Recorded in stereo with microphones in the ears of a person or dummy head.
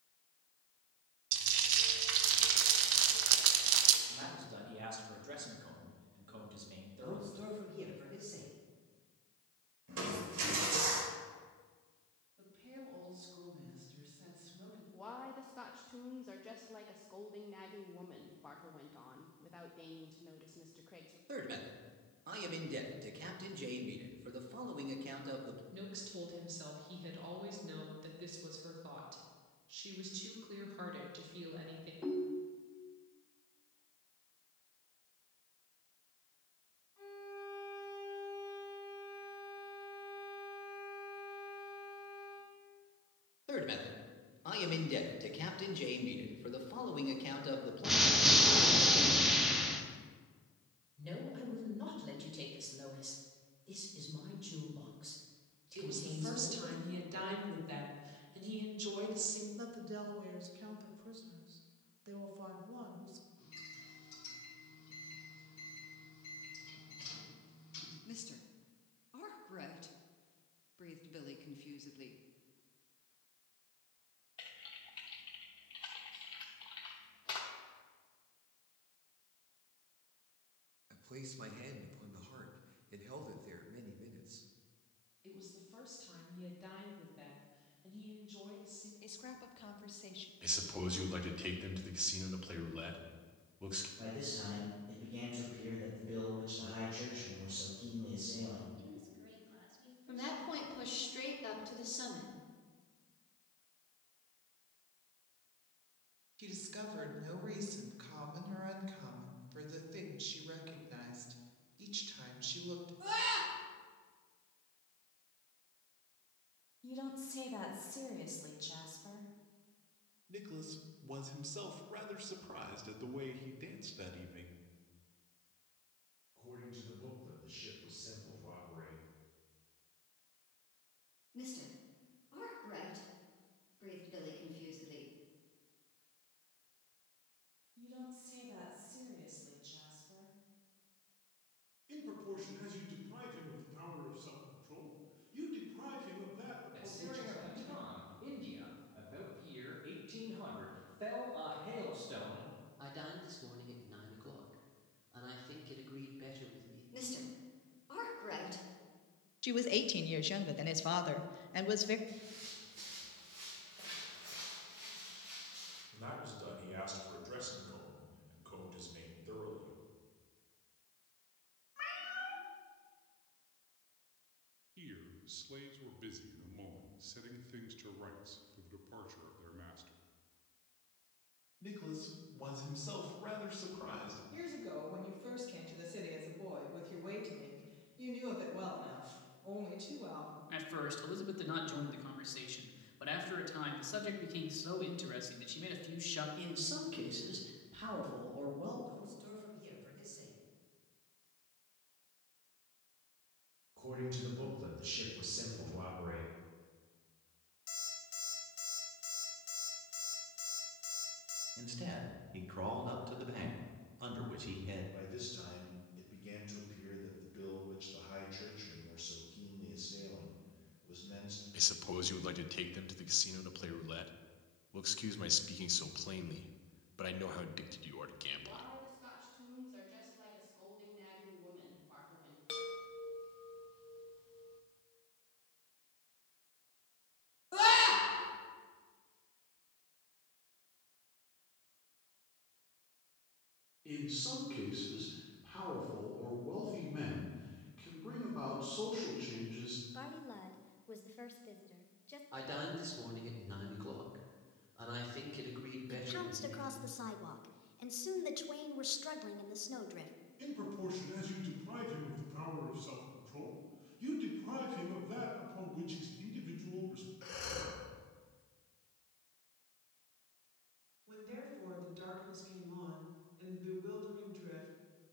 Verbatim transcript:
When that was done, he asked for a dressing comb and combed his mane thoroughly. Don't stir from here, for his sake. The pale old schoolmaster sat smoking. Why, the Scotch tunes are just like a scolding, nagging woman, Barker went on, without deigning to notice Mister Craig's... Third method. I am indebted to Captain Jane Meaden for the following account of the... Noakes told himself he had always known that this was her thought. She was too clear-hearted to feel anything... Third method. I am indebted to Captain Jane Meaden for the following account of the plan. No, I will not let you take this, Lois. This is my jewel box. It was the first time he had dined with them, and he enjoyed seeing... Let the Delawares count their prisoners. They will find one who's... Mister Arkwright, breathed Billy confusedly. I placed my hand upon the heart and held it there many minutes. It was the first time he had dined with them, and he enjoyed seeing... A scrap of conversation. I suppose you would like to take them to the casino to play roulette? Looks... By this time, it began to appear that the bill which the High Churchmen were so keenly assailing... It was a great class. We From that point, push straight up to the summit. He discovered no reason, common or uncommon, for the things she recognized. Each time she looked... Ah! You don't say that seriously, Jasper. Nicholas was himself rather surprised at the way he danced that evening. According to the booklet, the ship was simple to operate. Mister Arkwright, breathed Billy confusedly. You don't say that seriously, Jasper. In proportion as you deprive him of the power of self-control, you deprive him of that of... During a baton, India, about the year eighteen hundred, fell a hailstone. I dined this morning at nine o'clock, and I think it agreed better with me. Mister Arkwright. She was eighteen years younger than his father, and was very... When that was done, he asked for a dressing comb and combed his mane thoroughly. Here, the slaves were busy in a moment, setting things to rights for the departure of their master. Nicholas was himself rather surprised. Years ago, when you first came to the city as a boy with your way to me, you knew of it well enough. Only too well. At first, Elizabeth did not join the conversation, but after a time, the subject became so interesting that she made a few shut... In some cases, powerful or well... Don't stir from here, for his sake. According to the booklet, the ship was simple to operate. Instead, he crawled up to the bank, under which he hid. By this time, it began to appear that the bill which the High Churchmen were so keenly assailing was meant... I suppose you would like to take them to the casino to play roulette? Well, excuse my speaking so plainly, but I know how addicted you are to gambling. Why, the Scotch tunes are just like a scolding, nagging woman, Barker went on. In some cases, powerful or wealthy men can bring about social changes. Barney Ladd was the first visitor. Just I dined this morning at nine o'clock, and I think it agreed better. Pounced across the sidewalk, and soon the twain were struggling in the snowdrift. In proportion as you deprive him of the power of self-control, you deprive him of that upon which his individual responsibility. When therefore the darkness came on, and the bewildering drift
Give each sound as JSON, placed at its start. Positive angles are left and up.
{"t": 1.3, "sound": "frying", "side_deg": -65, "distance_m": 0.6}
{"t": 4.1, "sound": "a man speaking", "side_deg": -50, "distance_m": 1.2}
{"t": 7.0, "sound": "a man speaking", "side_deg": -20, "distance_m": 1.2}
{"t": 9.9, "sound": "crushing", "side_deg": -65, "distance_m": 2.0}
{"t": 12.4, "sound": "a woman speaking", "side_deg": -45, "distance_m": 3.0}
{"t": 14.9, "sound": "a woman speaking", "side_deg": 5, "distance_m": 0.5}
{"t": 21.3, "sound": "a man speaking", "side_deg": -50, "distance_m": 0.8}
{"t": 25.7, "sound": "a woman speaking", "side_deg": -60, "distance_m": 1.1}
{"t": 32.0, "sound": "a ringtone", "side_deg": 0, "distance_m": 0.7}
{"t": 37.0, "sound": "a violin", "side_deg": 15, "distance_m": 1.8}
{"t": 43.5, "sound": "a man speaking", "side_deg": 45, "distance_m": 1.0}
{"t": 47.8, "sound": "an explosion", "side_deg": 0, "distance_m": 0.6}
{"t": 51.0, "sound": "a woman speaking", "side_deg": -5, "distance_m": 2.5}
{"t": 55.8, "sound": "a woman speaking", "side_deg": -85, "distance_m": 1.7}
{"t": 59.6, "sound": "a woman speaking", "side_deg": -60, "distance_m": 1.0}
{"t": 63.4, "sound": "a microwave", "side_deg": 65, "distance_m": 2.5}
{"t": 68.0, "sound": "a woman speaking", "side_deg": 35, "distance_m": 0.5}
{"t": 74.4, "sound": "typing on a keyboard", "side_deg": 25, "distance_m": 0.9}
{"t": 80.9, "sound": "a man speaking", "side_deg": -45, "distance_m": 0.7}
{"t": 85.2, "sound": "a woman speaking", "side_deg": -5, "distance_m": 1.0}
{"t": 89.0, "sound": "a woman speaking", "side_deg": 35, "distance_m": 0.7}
{"t": 90.4, "sound": "a man speaking", "side_deg": -5, "distance_m": 0.9}
{"t": 94.0, "sound": "a man speaking", "side_deg": -25, "distance_m": 2.0}
{"t": 98.8, "sound": "a woman speaking", "side_deg": -65, "distance_m": 2.0}
{"t": 100.1, "sound": "a woman speaking", "side_deg": 55, "distance_m": 1.1}
{"t": 106.4, "sound": "a woman speaking", "side_deg": -55, "distance_m": 1.3}
{"t": 113.0, "sound": "a scream", "side_deg": -45, "distance_m": 2.5}
{"t": 116.8, "sound": "a woman speaking", "side_deg": 20, "distance_m": 1.1}
{"t": 120.3, "sound": "a man speaking", "side_deg": -40, "distance_m": 0.8}
{"t": 126.3, "sound": "a man speaking", "side_deg": -5, "distance_m": 3.0}
{"t": 131.3, "sound": "a woman speaking", "side_deg": 30, "distance_m": 2.0}
{"t": 137.8, "sound": "a woman speaking", "side_deg": -55, "distance_m": 1.0}
{"t": 141.9, "sound": "a man speaking", "side_deg": -45, "distance_m": 1.4}
{"t": 146.7, "sound": "a man speaking", "side_deg": -30, "distance_m": 1.3}
{"t": 152.8, "sound": "a man speaking", "side_deg": -20, "distance_m": 0.8}
{"t": 156.9, "sound": "a woman speaking", "side_deg": 25, "distance_m": 1.5}
{"t": 159.4, "sound": "a woman speaking", "side_deg": 60, "distance_m": 0.5}
{"t": 162.1, "sound": "footsteps", "side_deg": -45, "distance_m": 1.7}
{"t": 165.9, "sound": "a man speaking", "side_deg": -60, "distance_m": 1.7}
{"t": 171.8, "sound": "a cat meowing", "side_deg": 55, "distance_m": 2.0}
{"t": 174.8, "sound": "a man speaking", "side_deg": -50, "distance_m": 0.6}
{"t": 181.6, "sound": "a man speaking", "side_deg": 10, "distance_m": 2.5}
{"t": 184.3, "sound": "a woman speaking", "side_deg": -30, "distance_m": 3.5}
{"t": 190.5, "sound": "a man speaking", "side_deg": 75, "distance_m": 1.2}
{"t": 196.4, "sound": "a man speaking", "side_deg": -35, "distance_m": 1.1}
{"t": 198.9, "sound": "a man speaking", "side_deg": -75, "distance_m": 2.5}
{"t": 203.8, "sound": "a man speaking", "side_deg": -80, "distance_m": 1.8}
{"t": 207.7, "sound": "an alarm clock", "side_deg": 65, "distance_m": 1.6}
{"t": 211.6, "sound": "a man speaking", "side_deg": -45, "distance_m": 1.0}
{"t": 214.9, "sound": "a man speaking", "side_deg": 55, "distance_m": 1.5}
{"t": 221.5, "sound": "a man speaking", "side_deg": 75, "distance_m": 0.6}
{"t": 228.4, "sound": "a woman speaking", "side_deg": -40, "distance_m": 3.0}
{"t": 232.5, "sound": "a chime", "side_deg": 30, "distance_m": 0.7}
{"t": 237.5, "sound": "a scream", "side_deg": 35, "distance_m": 1.8}
{"t": 243.8, "sound": "a man speaking", "side_deg": 5, "distance_m": 1.4}
{"t": 249.9, "sound": "a woman speaking", "side_deg": 15, "distance_m": 0.6}
{"t": 252.3, "sound": "a man speaking", "side_deg": -15, "distance_m": 1.3}
{"t": 255.9, "sound": "a woman speaking", "side_deg": 75, "distance_m": 0.8}
{"t": 260.4, "sound": "a man speaking", "side_deg": -40, "distance_m": 3.0}
{"t": 267.2, "sound": "breathing", "side_deg": 60, "distance_m": 1.7}
{"t": 271.1, "sound": "a woman speaking", "side_deg": -75, "distance_m": 3.5}